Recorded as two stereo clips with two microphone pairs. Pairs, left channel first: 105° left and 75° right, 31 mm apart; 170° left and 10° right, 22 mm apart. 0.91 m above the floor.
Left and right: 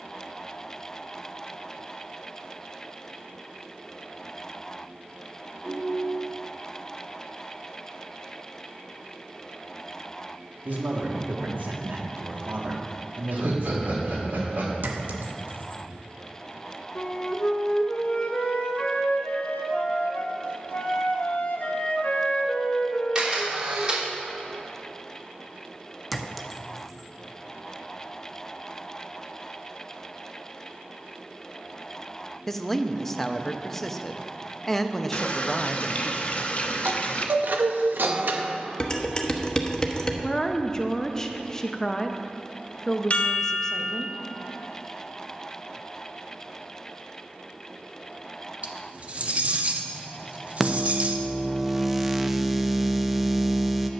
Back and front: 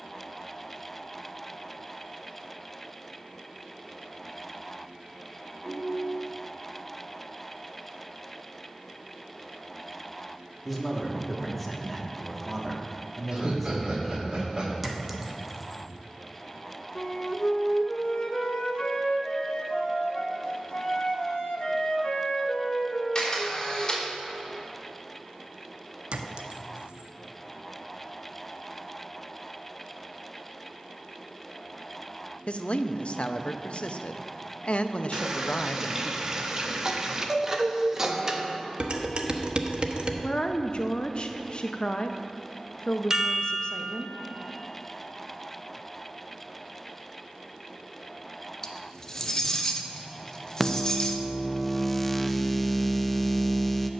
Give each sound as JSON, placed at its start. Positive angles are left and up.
{"t": 5.6, "sound": "a ringtone", "azimuth_deg": -115, "distance_m": 3.5}
{"t": 10.7, "sound": "a man speaking", "azimuth_deg": -100, "distance_m": 1.7}
{"t": 13.3, "sound": "laughter", "azimuth_deg": -60, "distance_m": 3.0}
{"t": 14.8, "sound": "a clink", "azimuth_deg": -95, "distance_m": 0.9}
{"t": 16.9, "sound": "a flute", "azimuth_deg": 130, "distance_m": 1.2}
{"t": 23.1, "sound": "a camera shutter", "azimuth_deg": -135, "distance_m": 3.0}
{"t": 26.1, "sound": "a clink", "azimuth_deg": 10, "distance_m": 0.6}
{"t": 32.5, "sound": "a man speaking", "azimuth_deg": 180, "distance_m": 0.5}
{"t": 35.1, "sound": "a running tap", "azimuth_deg": 50, "distance_m": 0.9}
{"t": 36.9, "sound": "a chime", "azimuth_deg": -75, "distance_m": 0.8}
{"t": 38.8, "sound": "dishes clattering", "azimuth_deg": 30, "distance_m": 0.8}
{"t": 40.2, "sound": "a woman speaking", "azimuth_deg": 170, "distance_m": 0.5}
{"t": 43.1, "sound": "a chime", "azimuth_deg": 50, "distance_m": 0.8}
{"t": 48.6, "sound": "cutlery clinking", "azimuth_deg": -125, "distance_m": 0.7}
{"t": 50.6, "sound": "a microwave", "azimuth_deg": -140, "distance_m": 0.5}